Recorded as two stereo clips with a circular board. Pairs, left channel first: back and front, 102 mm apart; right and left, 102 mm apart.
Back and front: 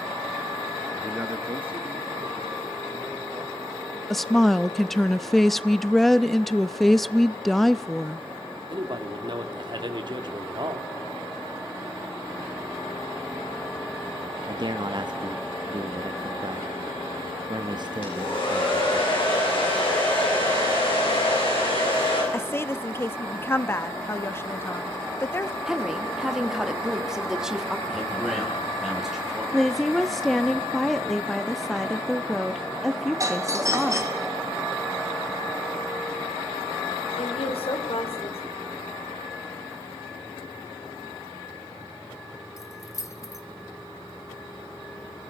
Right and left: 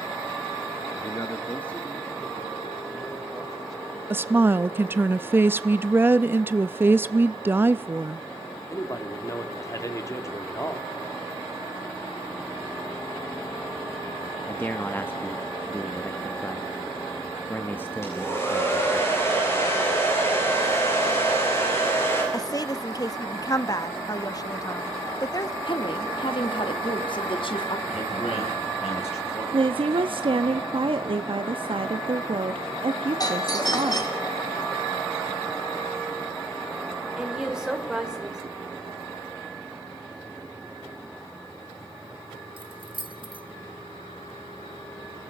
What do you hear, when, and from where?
0.9 s a man speaking: 130° right, 0.6 m; by 4.0 s straight ahead, 4.5 m
4.1 s a woman speaking: 95° left, 0.5 m
8.7 s a man speaking: 35° right, 1.5 m
14.5 s a man speaking: 25° right, 0.6 m
18.0 s a hair dryer: 155° right, 9 m
22.3 s a woman speaking: 125° right, 0.7 m
25.7 s a woman speaking: 85° right, 1.7 m
27.9 s a man speaking: 90° right, 7 m
29.5 s a woman speaking: 90° left, 0.7 m
33.2 s a doorbell: 50° right, 1.6 m
37.2 s a woman speaking: 170° left, 2.5 m
42.6 s keys jangling: 125° left, 1.3 m